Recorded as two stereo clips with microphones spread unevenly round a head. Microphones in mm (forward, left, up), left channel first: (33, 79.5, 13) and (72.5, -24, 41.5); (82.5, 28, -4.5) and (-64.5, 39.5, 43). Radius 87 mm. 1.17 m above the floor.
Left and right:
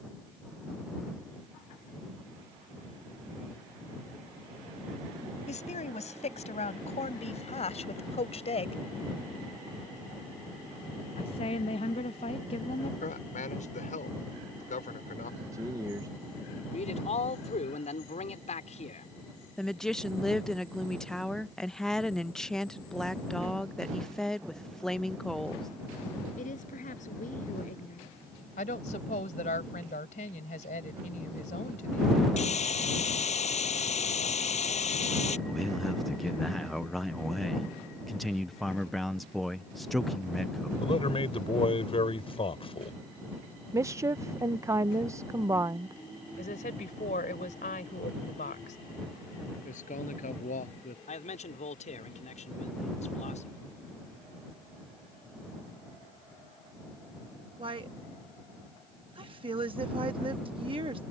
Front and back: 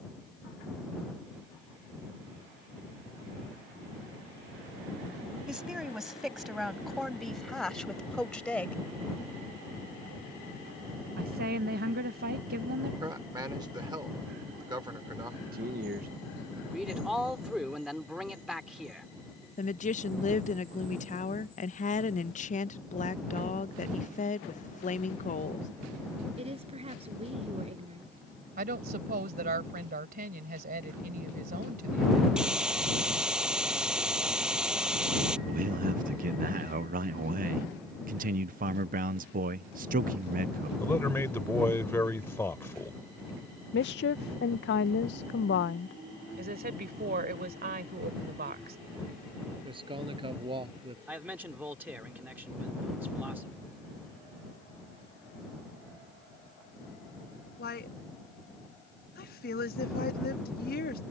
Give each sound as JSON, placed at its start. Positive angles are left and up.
{"t": 5.5, "sound": "a woman speaking", "azimuth_deg": 90}
{"t": 11.2, "sound": "a woman speaking", "azimuth_deg": 150}
{"t": 13.0, "sound": "a man speaking", "azimuth_deg": 110}
{"t": 15.4, "sound": "a man speaking", "azimuth_deg": -140}
{"t": 16.7, "sound": "a man speaking", "azimuth_deg": 90}
{"t": 19.6, "sound": "a woman speaking", "azimuth_deg": 30}
{"t": 26.4, "sound": "a woman speaking", "azimuth_deg": 125}
{"t": 28.6, "sound": "a woman speaking", "azimuth_deg": 150}
{"t": 32.4, "sound": "a hiss", "azimuth_deg": 90}
{"t": 35.5, "sound": "a man speaking", "azimuth_deg": 175}
{"t": 40.8, "sound": "a man speaking", "azimuth_deg": 70}
{"t": 43.7, "sound": "a woman speaking", "azimuth_deg": -5}
{"t": 46.4, "sound": "a woman speaking", "azimuth_deg": 150}
{"t": 49.6, "sound": "a man speaking", "azimuth_deg": 120}
{"t": 51.1, "sound": "a man speaking", "azimuth_deg": 95}
{"t": 57.6, "sound": "a woman speaking", "azimuth_deg": -25}